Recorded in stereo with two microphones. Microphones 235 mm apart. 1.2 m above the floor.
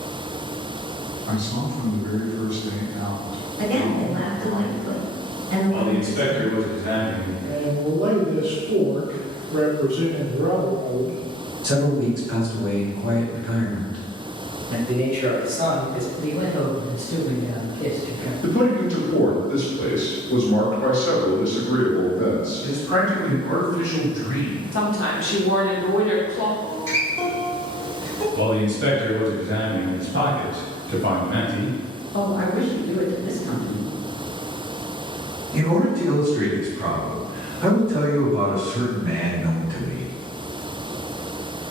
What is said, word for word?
I saw from the very first day out. Again, they laughed at Lightfoot. And well, the inspector was examining. And we'll lay this fork representing the railroad. Several weeks passed away in quiet retirement. And the nature of the son is we went over and stooping down and kissed him. To put it into port, this place was marked by several disagreeable events. It's practically an artificial dream. Sometimes she wore an embroidered cloth. While the inspector was examining his pocket to find them empty. Oh, I wish we do it to this company. In order to illustrate this problem, I will tell you about a certain man known to me.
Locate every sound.
1.3 s a man speaking: 50° right (ahead or behind), 1.4 m
3.6 s a woman speaking: 80° right, 1.7 m
5.7 s a man speaking: 35° right (ahead or behind), 1.9 m
7.4 s a man speaking: 80° right, 0.6 m
11.6 s a man speaking: 85° right, 0.9 m
14.9 s a man speaking: 35° right (ahead or behind), 1.8 m
16.2 s a man speaking: 30° left (ahead or behind), 0.9 m
18.4 s a man speaking: 55° left (ahead or behind), 1.0 m
22.6 s a man speaking: 20° right (ahead or behind), 1.8 m
24.7 s a woman speaking: 65° left (ahead or behind), 0.9 m
26.6 s a guitar: 10° left (ahead or behind), 0.7 m
28.4 s a man speaking: 50° right (ahead or behind), 0.9 m
32.1 s a man speaking: 55° left (ahead or behind), 0.9 m
35.5 s a man speaking: 10° right (ahead or behind), 1.1 m